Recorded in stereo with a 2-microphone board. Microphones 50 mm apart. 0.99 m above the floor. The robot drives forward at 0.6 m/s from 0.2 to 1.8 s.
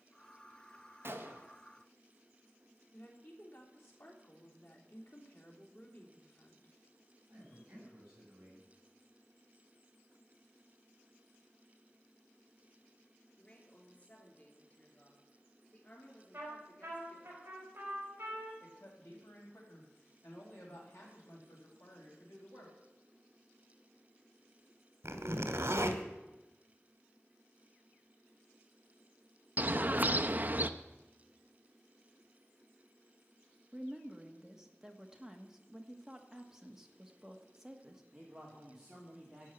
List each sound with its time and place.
1.0 s a gunshot: 50° right (ahead or behind), 1.0 m; by 1.5 s 40° right (ahead or behind), 1.2 m
2.9 s a woman speaking: 60° left (ahead or behind), 3 m
7.3 s a man speaking: 10° right (ahead or behind), 7 m
13.4 s a woman speaking: 30° left (ahead or behind), 3 m
16.3 s a trumpet: 45° right (ahead or behind), 4 m
18.6 s a man speaking: 75° left (ahead or behind), 4.5 m
25.0 s a zipper: 65° right (ahead or behind), 1.2 m
29.6 s a bird: 35° right (ahead or behind), 0.5 m
33.7 s a woman speaking: 10° right (ahead or behind), 1.3 m
38.1 s a man speaking: 15° right (ahead or behind), 1.9 m